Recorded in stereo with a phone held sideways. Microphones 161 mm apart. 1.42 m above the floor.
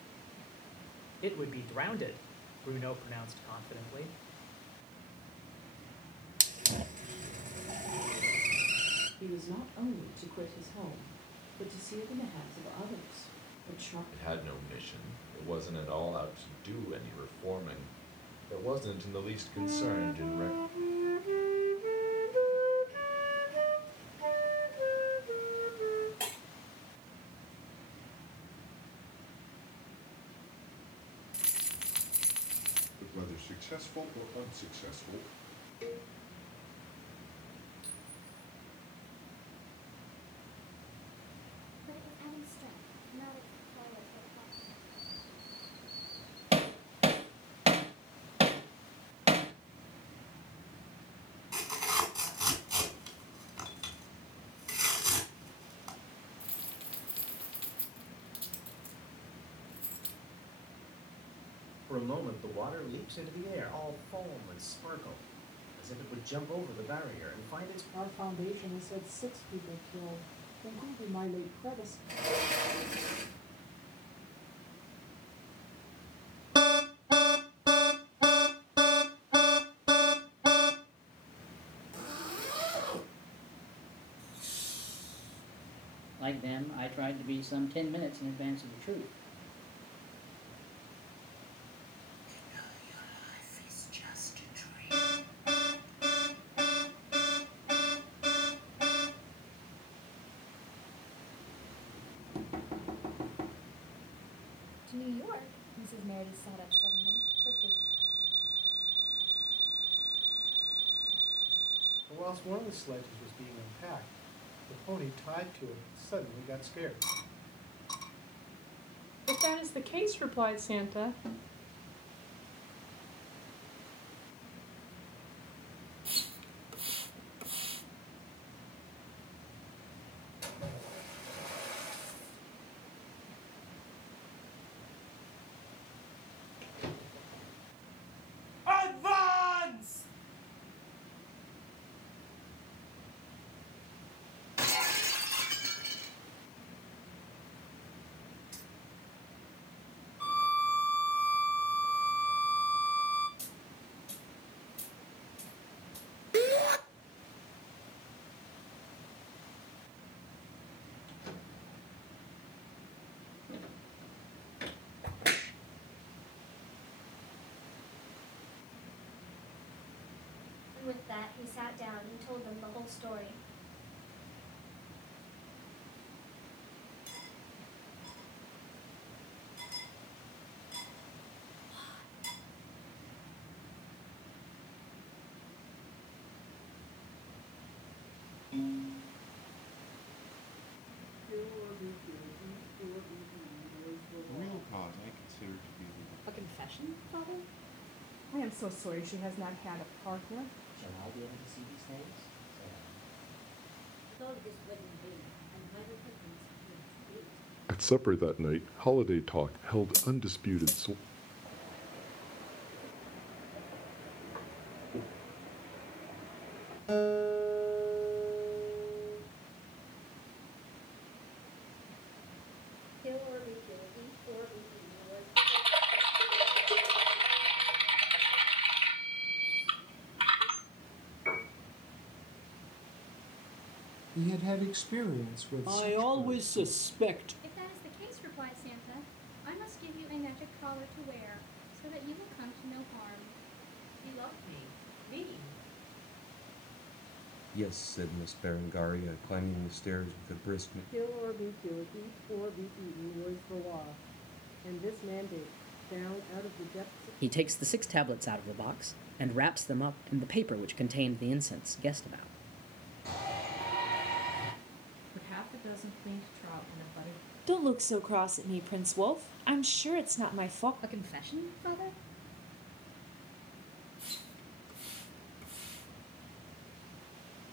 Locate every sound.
1.2 s a man speaking: 25° left (ahead or behind), 1.5 m
6.4 s a hiss: 50° right (ahead or behind), 0.7 m
9.2 s a woman speaking: 50° right (ahead or behind), 2.5 m
14.1 s a man speaking: 45° right (ahead or behind), 3 m
19.6 s a flute: 50° right (ahead or behind), 0.7 m
26.2 s breaking glass: 60° right (ahead or behind), 5 m
31.3 s keys jangling: 5° right (ahead or behind), 0.6 m
33.0 s a man speaking: 70° right (ahead or behind), 2.5 m
35.8 s a cowbell: 10° right (ahead or behind), 1.5 m
37.8 s a clink: 45° right (ahead or behind), 6 m
41.8 s a woman speaking: 80° right, 3 m
44.5 s a squeak: 60° right (ahead or behind), 2.5 m
46.5 s hammering: 40° right (ahead or behind), 0.9 m
51.5 s tearing paper: 20° right (ahead or behind), 2 m
56.4 s keys jangling: 35° right (ahead or behind), 1.5 m
61.9 s a man speaking: 20° right (ahead or behind), 2.5 m
67.9 s a woman speaking: 25° right (ahead or behind), 4.5 m
72.1 s a sliding door: 45° right (ahead or behind), 2 m
76.5 s an alarm: 25° right (ahead or behind), 1.0 m
81.9 s a zipper: 30° right (ahead or behind), 2 m
84.2 s laughter: 35° right (ahead or behind), 4 m
86.2 s a man speaking: 35° right (ahead or behind), 2 m
92.3 s whispering: 65° right (ahead or behind), 1.5 m
94.9 s an alarm: 50° right (ahead or behind), 5.5 m
101.4 s knocking: 40° right (ahead or behind), 2 m
104.9 s a woman speaking: 30° right (ahead or behind), 1.6 m
106.7 s a fire alarm: 40° right (ahead or behind), 3 m
112.1 s a man speaking: 10° right (ahead or behind), 2 m
117.0 s cutlery clinking: 20° left (ahead or behind), 0.5 m
119.3 s a woman speaking: 35° right (ahead or behind), 1.6 m
121.2 s a snare drum: centre (ahead or behind), 1.7 m
126.0 s a splash: 35° right (ahead or behind), 0.5 m
130.4 s a splash: 75° right (ahead or behind), 5 m
136.6 s a drawer: 80° right, 3 m
138.7 s a shout: 30° right (ahead or behind), 3 m
144.6 s breaking glass: 15° right (ahead or behind), 1.6 m
148.5 s keys jangling: 55° right (ahead or behind), 6 m
150.2 s a violin: 10° right (ahead or behind), 0.8 m
153.4 s a dropped coin: 40° right (ahead or behind), 3 m
156.3 s a shout: 80° right, 0.7 m
161.1 s a drawer: 75° right (ahead or behind), 4.5 m
165.0 s a crack: 75° right (ahead or behind), 0.9 m
170.8 s a woman speaking: 45° right (ahead or behind), 5.5 m
177.1 s cutlery clinking: 55° right (ahead or behind), 3.5 m
181.7 s whispering: 45° right (ahead or behind), 6 m
188.5 s a piano: 30° right (ahead or behind), 4 m
191.3 s a woman speaking: 75° right (ahead or behind), 3 m
194.3 s a man speaking: 45° left (ahead or behind), 1.4 m
196.3 s a woman speaking: 40° right (ahead or behind), 1.5 m
198.3 s a woman speaking: 15° right (ahead or behind), 1.2 m
200.8 s a man speaking: 50° right (ahead or behind), 2.5 m
204.1 s a woman speaking: 30° right (ahead or behind), 4.5 m
207.7 s a man speaking: 5° right (ahead or behind), 0.5 m
209.9 s a dropped coin: 20° left (ahead or behind), 0.9 m
211.4 s footsteps: 65° right (ahead or behind), 3 m
216.9 s a guitar: 40° right (ahead or behind), 3 m
223.0 s a woman speaking: 60° right (ahead or behind), 6 m
225.4 s typing on a keyboard: 35° right (ahead or behind), 1.0 m
231.2 s a piano: 65° right (ahead or behind), 4.5 m
234.2 s a woman speaking: 30° right (ahead or behind), 1.3 m
235.7 s a man speaking: 45° right (ahead or behind), 0.9 m
237.4 s a woman speaking: 75° right (ahead or behind), 2.0 m
244.0 s a woman speaking: 75° right (ahead or behind), 5 m
247.5 s a man speaking: 70° left (ahead or behind), 0.5 m
250.9 s a woman speaking: 20° left (ahead or behind), 1.0 m
257.2 s a man speaking: 55° right (ahead or behind), 0.6 m
263.1 s a shout: 70° right (ahead or behind), 5.5 m
265.1 s a woman speaking: 85° right, 1.5 m
267.5 s a woman speaking: 40° right (ahead or behind), 0.8 m
270.8 s a woman speaking: 65° right (ahead or behind), 1.2 m
274.0 s a splash: 30° right (ahead or behind), 1.9 m